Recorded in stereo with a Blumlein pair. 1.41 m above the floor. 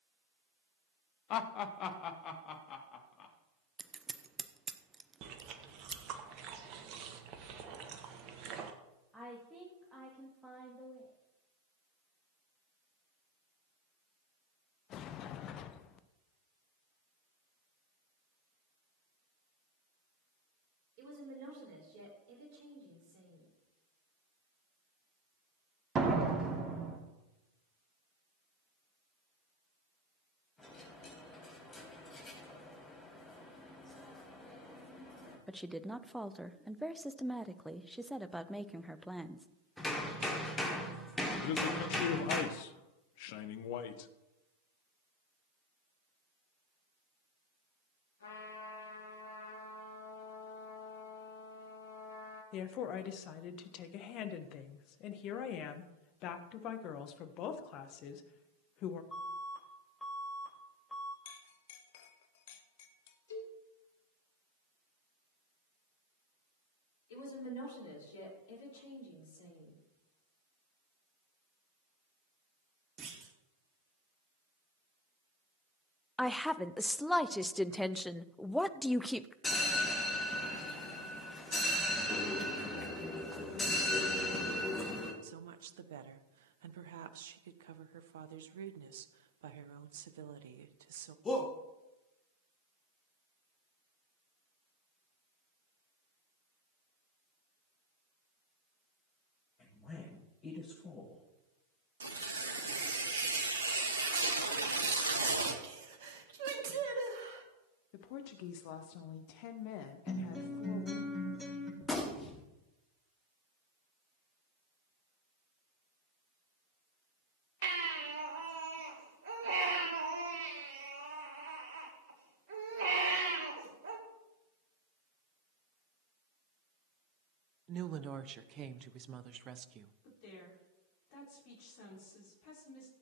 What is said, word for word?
I think I can find a way. It was a monotonous yet ever-changing scene. But she did not falter, and very systematically she set about making her plans. It is a picture of ice, shining white. Therefore, I decided to take a hand in things, and here I am, backed by girls from both classes who were... It was a monotonous yet ever-changing scene. I haven't the slightest intention. What do you keep... So much the better, and perhaps she could cover her father's rudeness by her own civility to so... Whoa! It is full. The Portuguese lost only ten men and had four. Newland Archer came to his mother's rescue. But there, that speech sounds as pessimistic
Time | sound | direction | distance
1.3 | laughter | 40° left | 1.0 m
3.8 | scissors | 15° right | 0.8 m
5.2 | chewing | 40° right | 1.4 m
9.1 | a woman speaking | 5° right | 2.5 m
14.9 | a sliding door | 35° left | 0.6 m
21.0 | a woman speaking | 45° right | 4 m
25.9 | a door slam | 20° right | 2.5 m
30.6 | a dropped coin | 20° left | 4 m
35.5 | a woman speaking | straight ahead | 0.7 m
39.8 | hammering | 10° left | 2 m
41.4 | a man speaking | 50° left | 1.0 m
48.2 | a trumpet | 65° left | 2 m
52.5 | a woman speaking | 35° left | 1.2 m
59.1 | an alarm | 10° left | 4 m
61.2 | a clink | 55° left | 1.1 m
63.3 | a cowbell | 65° left | 1.7 m
67.1 | a woman speaking | 60° left | 4.5 m
73.0 | a clunk | 25° right | 1.9 m
76.2 | a woman speaking | 5° left | 0.5 m
79.4 | a bell | 15° left | 2 m
85.2 | a woman speaking | 60° right | 0.9 m
91.2 | a shout | 20° left | 1.6 m
99.6 | a woman speaking | 25° left | 6.5 m
102.0 | tearing paper | 70° right | 1.7 m
105.6 | a sneeze | 55° right | 2 m
107.9 | a woman speaking | 45° left | 0.9 m
110.1 | a guitar | 5° left | 7 m
111.8 | a gunshot | 20° left | 2.0 m
117.6 | a baby crying | 60° right | 3 m
127.7 | a woman speaking | 30° right | 0.8 m
130.0 | a woman speaking | 50° left | 4.5 m